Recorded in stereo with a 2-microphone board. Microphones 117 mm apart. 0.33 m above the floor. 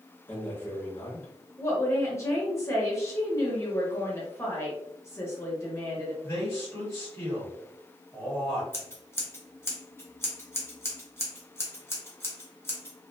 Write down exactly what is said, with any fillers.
And that very night? What would Aunt Jane say if she knew you were going to fight? Cicely demanded. They stood still. Awed.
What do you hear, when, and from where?
0.3 s a man speaking: 15° left (ahead or behind), 0.9 m
1.6 s a woman speaking: 25° left (ahead or behind), 0.9 m
6.2 s a man speaking: 30° left (ahead or behind), 1.6 m
8.7 s scissors: 20° left (ahead or behind), 0.7 m